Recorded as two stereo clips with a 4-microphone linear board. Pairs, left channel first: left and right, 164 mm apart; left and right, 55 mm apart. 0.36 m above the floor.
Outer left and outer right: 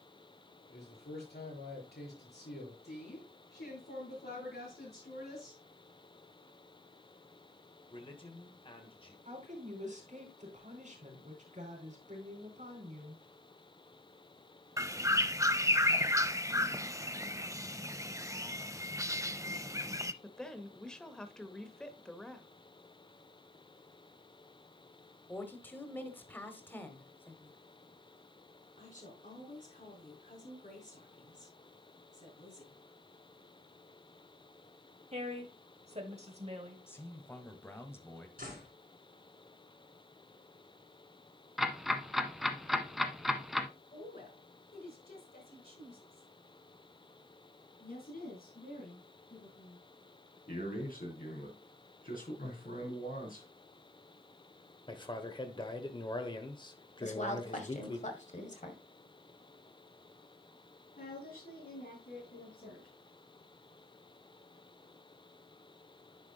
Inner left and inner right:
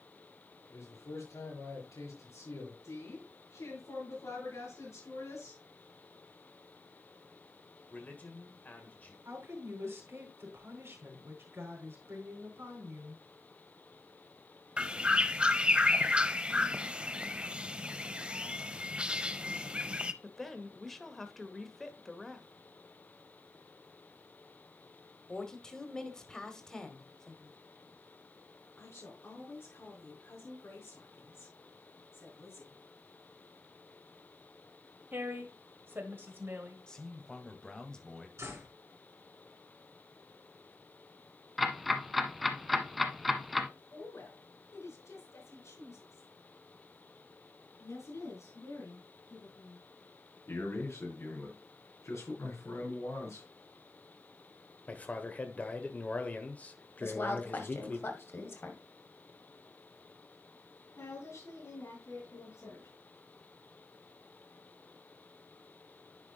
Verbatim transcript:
It was the first time I had tasted seal. D, she informed the flabbergasted stewardess. Religion and duty. How can you escape the punishment which God is bringing upon you? But then we shall have to refit the raft. Forty-two minutes past ten. Said I shall always call you Cousin Greystockings, said Lizzie. Harry, said Missus Maylie. Seeing Farmer Brown's boy. Oh well, it is just as he chooses. Yes, it is, very, he replied. Eerie, said Gimlet. Just what my friend wants. My father had died at New Orleans during one of his weekly... clutched in his heart. Childishly inaccurate and absurd.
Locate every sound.
0.7 s a man speaking: 80° left, 6.5 m
2.8 s a woman speaking: 75° left (ahead or behind), 5.5 m
7.9 s a man speaking: 30° left (ahead or behind), 1.6 m
9.2 s a woman speaking: 50° right (ahead or behind), 4 m
14.8 s a bird: 20° right (ahead or behind), 0.5 m
20.2 s a woman speaking: 5° left (ahead or behind), 1.1 m
25.3 s a woman speaking: 10° left (ahead or behind), 1.4 m
28.8 s a woman speaking: 50° left (ahead or behind), 4.5 m
35.1 s a woman speaking: 40° right (ahead or behind), 1.3 m
36.9 s a man speaking: 15° left (ahead or behind), 1.5 m
38.4 s a door slam: 60° right (ahead or behind), 3.5 m
41.6 s ticking: centre (ahead or behind), 0.9 m
43.9 s a woman speaking: 70° left (ahead or behind), 3.5 m
47.8 s a woman speaking: 65° left (ahead or behind), 4.5 m
50.5 s a man speaking: 60° left (ahead or behind), 3.5 m
54.9 s a man speaking: 30° left (ahead or behind), 1.1 m
57.0 s a woman speaking: 45° left (ahead or behind), 1.9 m
61.0 s a woman speaking: 65° left (ahead or behind), 4.5 m